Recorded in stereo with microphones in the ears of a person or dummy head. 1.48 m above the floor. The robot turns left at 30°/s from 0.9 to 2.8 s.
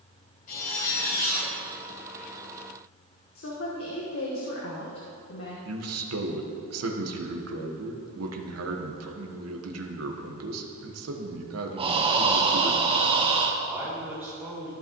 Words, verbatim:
You stow it, said Mister Hoopdriver, looking hard and threateningly at the junior apprentice, and suddenly adding in a high, bitter tone, "I will expose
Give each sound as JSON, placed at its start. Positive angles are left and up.
{"t": 0.5, "sound": "a zipper", "side_deg": 35, "distance_m": 2.5}
{"t": 3.4, "sound": "a woman speaking", "side_deg": 75, "distance_m": 1.4}
{"t": 5.7, "sound": "a man speaking", "side_deg": -80, "distance_m": 1.2}
{"t": 11.8, "sound": "breathing", "side_deg": -20, "distance_m": 0.5}
{"t": 13.6, "sound": "a man speaking", "side_deg": -5, "distance_m": 3.0}